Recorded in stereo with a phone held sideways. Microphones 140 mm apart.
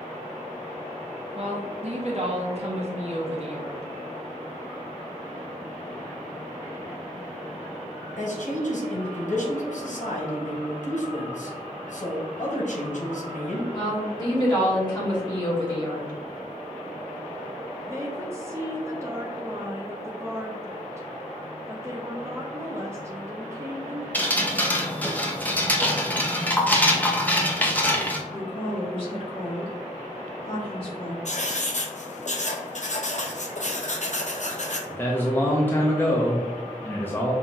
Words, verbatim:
Well, leave it all and come with me over the yard. As changes in the conditions of society may reduce rents, so other changes may increase. Well, leave it all and come with me over the yard. They could see the dark line of the barn gate, but they were not molested and came in. The callers had called hothouse fire. That is a long time ago, and it is all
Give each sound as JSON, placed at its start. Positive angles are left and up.
{"t": 1.4, "sound": "a woman speaking", "side_deg": -50, "distance_m": 1.0}
{"t": 8.2, "sound": "a man speaking", "side_deg": 65, "distance_m": 1.2}
{"t": 13.7, "sound": "a woman speaking", "side_deg": 30, "distance_m": 1.8}
{"t": 17.8, "sound": "a woman speaking", "side_deg": -20, "distance_m": 0.5}
{"t": 24.1, "sound": "dripping", "side_deg": 10, "distance_m": 0.6}
{"t": 28.3, "sound": "a woman speaking", "side_deg": 40, "distance_m": 1.8}
{"t": 31.2, "sound": "writing", "side_deg": 60, "distance_m": 0.7}
{"t": 34.9, "sound": "a man speaking", "side_deg": 15, "distance_m": 0.6}